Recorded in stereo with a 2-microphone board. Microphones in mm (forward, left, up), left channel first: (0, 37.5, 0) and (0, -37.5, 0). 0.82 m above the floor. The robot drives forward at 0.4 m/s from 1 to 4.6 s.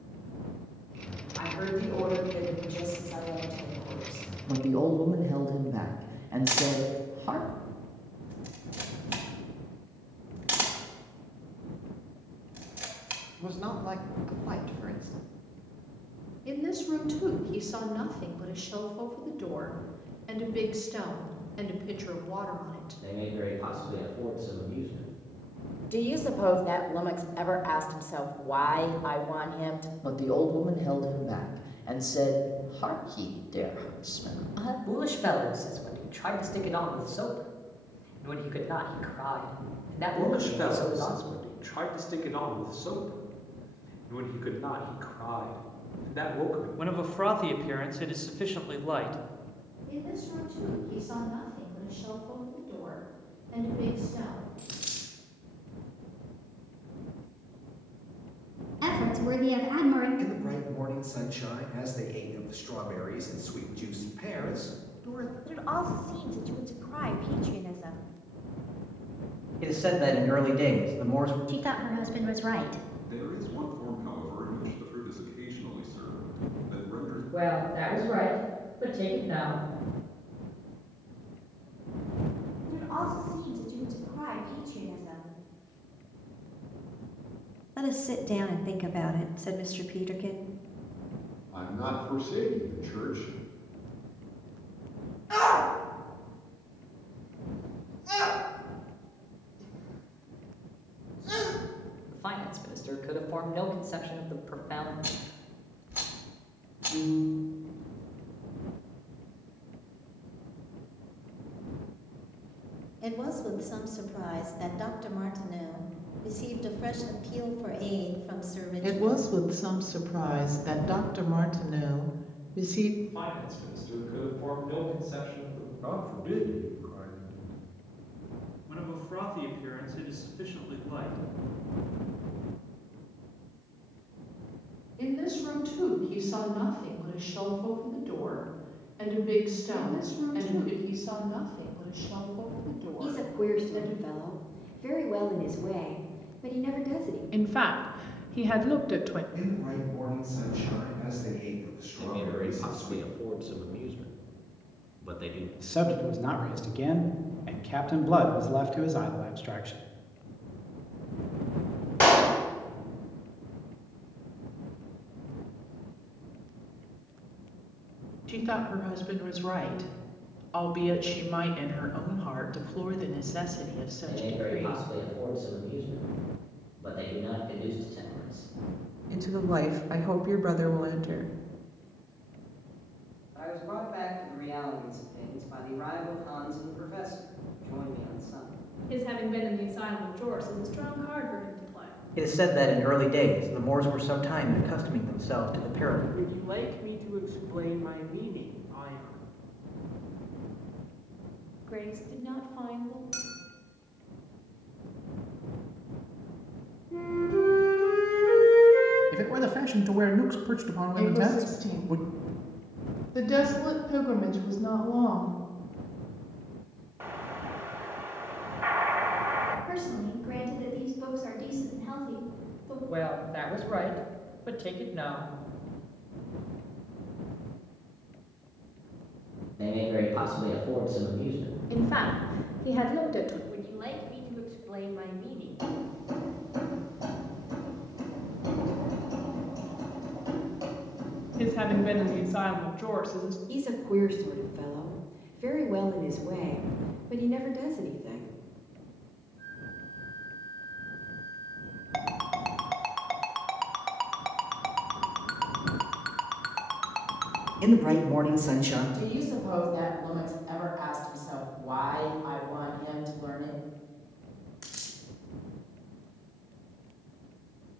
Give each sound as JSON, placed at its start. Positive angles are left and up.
{"t": 1.4, "sound": "a woman speaking", "side_deg": 25, "distance_m": 2.0}
{"t": 4.5, "sound": "a man speaking", "side_deg": -35, "distance_m": 0.7}
{"t": 6.5, "sound": "a camera shutter", "side_deg": -25, "distance_m": 0.9}
{"t": 13.4, "sound": "a man speaking", "side_deg": -20, "distance_m": 0.6}
{"t": 16.4, "sound": "a woman speaking", "side_deg": 0, "distance_m": 1.4}
{"t": 23.0, "sound": "a man speaking", "side_deg": -60, "distance_m": 1.4}
{"t": 25.9, "sound": "a woman speaking", "side_deg": 30, "distance_m": 0.6}
{"t": 30.0, "sound": "a man speaking", "side_deg": 55, "distance_m": 0.8}
{"t": 34.9, "sound": "a man speaking", "side_deg": 35, "distance_m": 1.0}
{"t": 40.1, "sound": "a man speaking", "side_deg": 45, "distance_m": 1.3}
{"t": 46.8, "sound": "a man speaking", "side_deg": 10, "distance_m": 0.6}
{"t": 49.9, "sound": "a woman speaking", "side_deg": -30, "distance_m": 1.9}
{"t": 54.6, "sound": "a dropped coin", "side_deg": -20, "distance_m": 1.5}
{"t": 58.8, "sound": "a woman speaking", "side_deg": -65, "distance_m": 1.0}
{"t": 60.2, "sound": "a man speaking", "side_deg": 20, "distance_m": 1.7}
{"t": 65.5, "sound": "a woman speaking", "side_deg": 15, "distance_m": 0.7}
{"t": 69.6, "sound": "a man speaking", "side_deg": -15, "distance_m": 1.3}
{"t": 71.5, "sound": "a woman speaking", "side_deg": -25, "distance_m": 0.7}
{"t": 73.1, "sound": "a man speaking", "side_deg": -55, "distance_m": 1.6}
{"t": 77.3, "sound": "a woman speaking", "side_deg": -60, "distance_m": 2.0}
{"t": 82.7, "sound": "a woman speaking", "side_deg": -55, "distance_m": 1.9}
{"t": 87.8, "sound": "a woman speaking", "side_deg": 20, "distance_m": 0.6}
{"t": 91.5, "sound": "a man speaking", "side_deg": 35, "distance_m": 1.9}
{"t": 95.3, "sound": "a shout", "side_deg": 10, "distance_m": 1.6}
{"t": 102.1, "sound": "a man speaking", "side_deg": 30, "distance_m": 1.0}
{"t": 105.0, "sound": "a rattle", "side_deg": -25, "distance_m": 0.8}
{"t": 106.9, "sound": "a piano", "side_deg": 40, "distance_m": 1.6}
{"t": 113.0, "sound": "a woman speaking", "side_deg": 5, "distance_m": 1.1}
{"t": 118.8, "sound": "a woman speaking", "side_deg": -20, "distance_m": 0.7}
{"t": 123.0, "sound": "a man speaking", "side_deg": 40, "distance_m": 2.0}
{"t": 125.8, "sound": "a man speaking", "side_deg": -20, "distance_m": 0.9}
{"t": 128.7, "sound": "a man speaking", "side_deg": 45, "distance_m": 1.5}
{"t": 135.0, "sound": "a woman speaking", "side_deg": 20, "distance_m": 3.0}
{"t": 139.7, "sound": "a woman speaking", "side_deg": -60, "distance_m": 1.8}
{"t": 143.0, "sound": "a woman speaking", "side_deg": 15, "distance_m": 0.8}
{"t": 147.3, "sound": "a woman speaking", "side_deg": 0, "distance_m": 0.7}
{"t": 149.3, "sound": "a man speaking", "side_deg": -40, "distance_m": 2.5}
{"t": 152.0, "sound": "a man speaking", "side_deg": -10, "distance_m": 0.9}
{"t": 155.6, "sound": "a man speaking", "side_deg": 10, "distance_m": 0.8}
{"t": 162.0, "sound": "a clap", "side_deg": 20, "distance_m": 2.5}
{"t": 168.3, "sound": "a woman speaking", "side_deg": 10, "distance_m": 1.1}
{"t": 174.1, "sound": "a man speaking", "side_deg": -25, "distance_m": 2.5}
{"t": 179.1, "sound": "a woman speaking", "side_deg": -50, "distance_m": 0.6}
{"t": 183.3, "sound": "a man speaking", "side_deg": 35, "distance_m": 2.0}
{"t": 188.9, "sound": "a woman speaking", "side_deg": 10, "distance_m": 2.0}
{"t": 192.2, "sound": "a man speaking", "side_deg": 35, "distance_m": 0.7}
{"t": 196.1, "sound": "a man speaking", "side_deg": -35, "distance_m": 0.9}
{"t": 201.7, "sound": "a woman speaking", "side_deg": 20, "distance_m": 1.0}
{"t": 203.1, "sound": "a clink", "side_deg": -5, "distance_m": 1.9}
{"t": 206.9, "sound": "a flute", "side_deg": 50, "distance_m": 2.0}
{"t": 209.1, "sound": "a man speaking", "side_deg": -45, "distance_m": 0.5}
{"t": 211.0, "sound": "a woman speaking", "side_deg": 55, "distance_m": 0.8}
{"t": 217.0, "sound": "an explosion", "side_deg": -30, "distance_m": 0.6}
{"t": 219.7, "sound": "a woman speaking", "side_deg": -15, "distance_m": 2.0}
{"t": 222.9, "sound": "a woman speaking", "side_deg": 20, "distance_m": 1.0}
{"t": 229.6, "sound": "a man speaking", "side_deg": -65, "distance_m": 1.2}
{"t": 231.7, "sound": "a woman speaking", "side_deg": 45, "distance_m": 0.6}
{"t": 233.5, "sound": "a man speaking", "side_deg": -20, "distance_m": 1.2}
{"t": 235.6, "sound": "keys jangling", "side_deg": -60, "distance_m": 3.0}
{"t": 241.4, "sound": "a woman speaking", "side_deg": 15, "distance_m": 0.9}
{"t": 243.5, "sound": "a woman speaking", "side_deg": -25, "distance_m": 1.2}
{"t": 249.4, "sound": "a flute", "side_deg": 35, "distance_m": 3.0}
{"t": 251.9, "sound": "a ringtone", "side_deg": 5, "distance_m": 0.5}
{"t": 257.6, "sound": "a man speaking", "side_deg": -25, "distance_m": 1.1}
{"t": 258.9, "sound": "a woman speaking", "side_deg": -45, "distance_m": 2.5}
{"t": 264.6, "sound": "a dropped coin", "side_deg": 5, "distance_m": 1.8}